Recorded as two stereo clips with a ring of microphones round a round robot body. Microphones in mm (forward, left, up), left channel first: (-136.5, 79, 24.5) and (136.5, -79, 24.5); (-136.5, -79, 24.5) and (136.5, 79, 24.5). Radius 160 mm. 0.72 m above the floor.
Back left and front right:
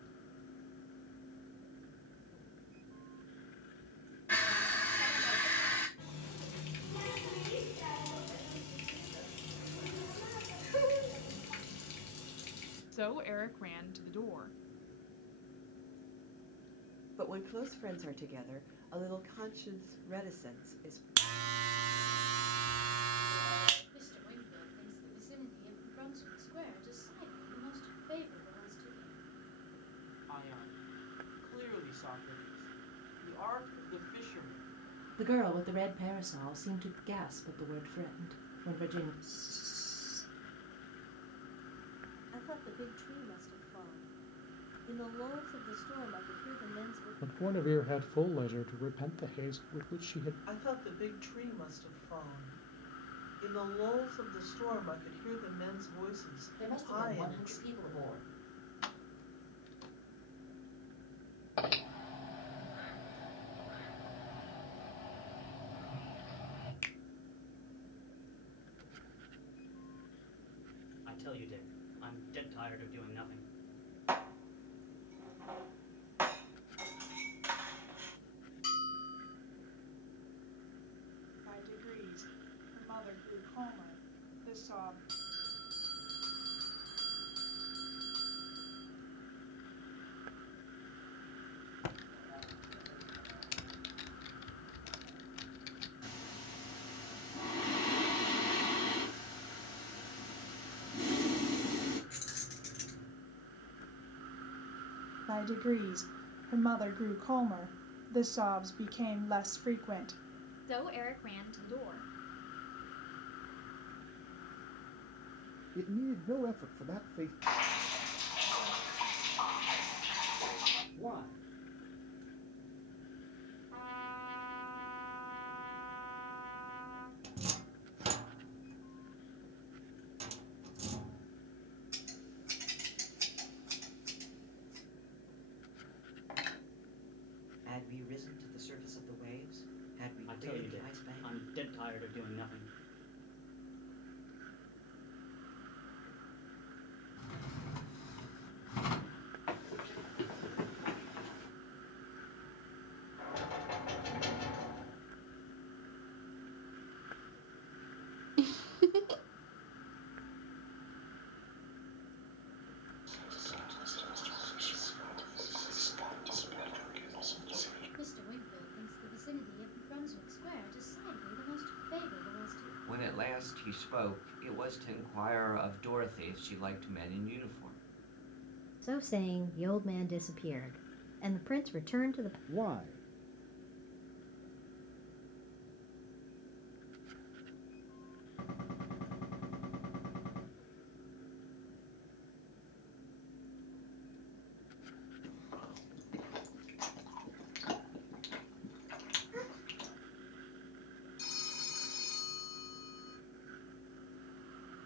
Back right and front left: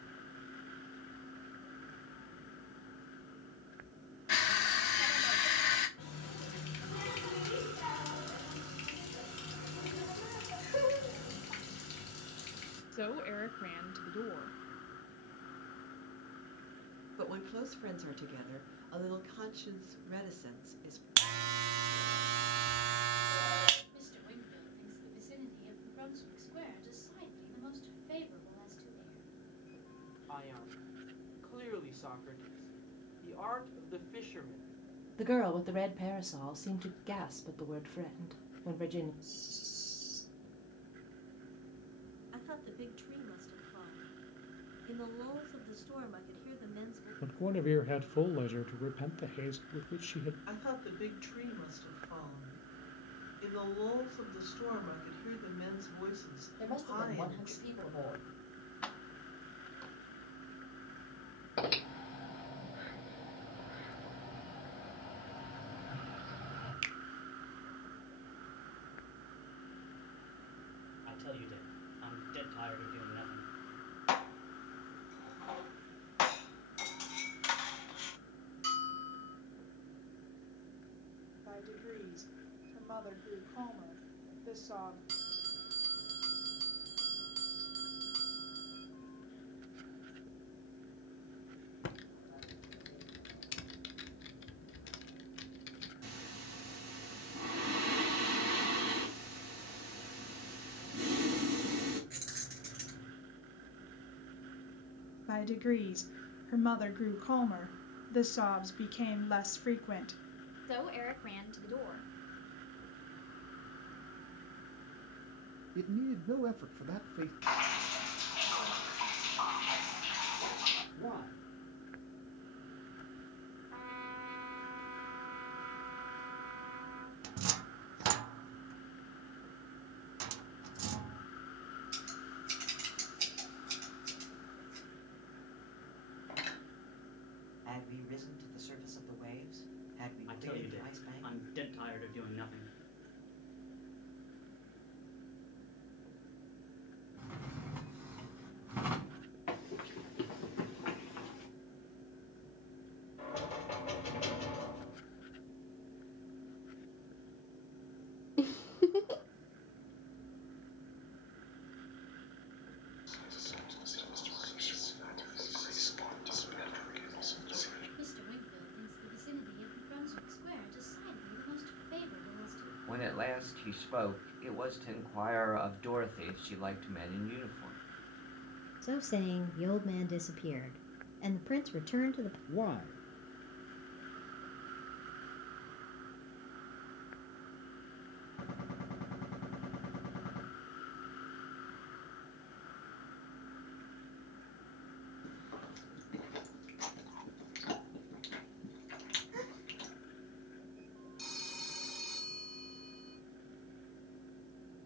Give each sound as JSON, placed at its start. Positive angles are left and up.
{"t": 4.3, "sound": "crushing", "azimuth_deg": -125, "distance_m": 1.0}
{"t": 6.0, "sound": "a running tap", "azimuth_deg": -175, "distance_m": 1.7}
{"t": 12.9, "sound": "a woman speaking", "azimuth_deg": 155, "distance_m": 0.7}
{"t": 17.2, "sound": "a woman speaking", "azimuth_deg": 50, "distance_m": 1.2}
{"t": 21.2, "sound": "a buzzer", "azimuth_deg": 20, "distance_m": 0.8}
{"t": 23.9, "sound": "a woman speaking", "azimuth_deg": 50, "distance_m": 4.5}
{"t": 30.3, "sound": "a man speaking", "azimuth_deg": 125, "distance_m": 2.5}
{"t": 35.2, "sound": "a woman speaking", "azimuth_deg": -60, "distance_m": 1.2}
{"t": 39.2, "sound": "a rattle", "azimuth_deg": 60, "distance_m": 4.5}
{"t": 42.3, "sound": "a woman speaking", "azimuth_deg": 70, "distance_m": 1.3}
{"t": 47.2, "sound": "a man speaking", "azimuth_deg": -160, "distance_m": 0.7}
{"t": 50.5, "sound": "a woman speaking", "azimuth_deg": 170, "distance_m": 3.5}
{"t": 56.6, "sound": "a woman speaking", "azimuth_deg": -175, "distance_m": 3.0}
{"t": 58.8, "sound": "keys jangling", "azimuth_deg": 125, "distance_m": 0.6}
{"t": 61.6, "sound": "breathing", "azimuth_deg": 150, "distance_m": 3.5}
{"t": 66.8, "sound": "a finger snap", "azimuth_deg": 70, "distance_m": 0.6}
{"t": 71.0, "sound": "a man speaking", "azimuth_deg": 100, "distance_m": 4.0}
{"t": 74.1, "sound": "dishes clattering", "azimuth_deg": -115, "distance_m": 0.5}
{"t": 78.6, "sound": "a bell", "azimuth_deg": 85, "distance_m": 2.0}
{"t": 81.5, "sound": "a woman speaking", "azimuth_deg": -50, "distance_m": 1.5}
{"t": 85.1, "sound": "a bell", "azimuth_deg": 45, "distance_m": 1.7}
{"t": 91.8, "sound": "typing on a keyboard", "azimuth_deg": 155, "distance_m": 0.7}
{"t": 96.0, "sound": "breathing", "azimuth_deg": 75, "distance_m": 3.5}
{"t": 102.1, "sound": "keys jangling", "azimuth_deg": 90, "distance_m": 3.5}
{"t": 105.3, "sound": "a woman speaking", "azimuth_deg": -105, "distance_m": 1.0}
{"t": 110.7, "sound": "a woman speaking", "azimuth_deg": -175, "distance_m": 1.8}
{"t": 115.8, "sound": "a man speaking", "azimuth_deg": 50, "distance_m": 0.6}
{"t": 117.4, "sound": "dripping", "azimuth_deg": 170, "distance_m": 1.3}
{"t": 120.9, "sound": "a man speaking", "azimuth_deg": 45, "distance_m": 3.0}
{"t": 123.7, "sound": "a trumpet", "azimuth_deg": 20, "distance_m": 2.0}
{"t": 127.2, "sound": "a cupboard door", "azimuth_deg": 40, "distance_m": 0.5}
{"t": 131.9, "sound": "scissors", "azimuth_deg": 50, "distance_m": 3.0}
{"t": 136.3, "sound": "cutlery clinking", "azimuth_deg": 140, "distance_m": 1.8}
{"t": 137.7, "sound": "a man speaking", "azimuth_deg": 30, "distance_m": 2.5}
{"t": 140.3, "sound": "a man speaking", "azimuth_deg": -145, "distance_m": 1.2}
{"t": 147.2, "sound": "a drawer", "azimuth_deg": 115, "distance_m": 1.6}
{"t": 149.5, "sound": "running footsteps", "azimuth_deg": 145, "distance_m": 3.5}
{"t": 153.2, "sound": "knocking", "azimuth_deg": 140, "distance_m": 4.0}
{"t": 158.4, "sound": "a giggle", "azimuth_deg": -65, "distance_m": 0.6}
{"t": 163.1, "sound": "whispering", "azimuth_deg": -100, "distance_m": 1.5}
{"t": 168.0, "sound": "a woman speaking", "azimuth_deg": 75, "distance_m": 2.0}
{"t": 172.9, "sound": "a man speaking", "azimuth_deg": -55, "distance_m": 1.8}
{"t": 178.8, "sound": "a woman speaking", "azimuth_deg": -130, "distance_m": 0.6}
{"t": 182.5, "sound": "a man speaking", "azimuth_deg": -105, "distance_m": 0.5}
{"t": 188.4, "sound": "a gunshot", "azimuth_deg": -170, "distance_m": 3.0}
{"t": 195.2, "sound": "chewing", "azimuth_deg": 155, "distance_m": 3.0}
{"t": 199.3, "sound": "a gasp", "azimuth_deg": 55, "distance_m": 1.5}
{"t": 201.2, "sound": "a phone ringing", "azimuth_deg": 120, "distance_m": 1.7}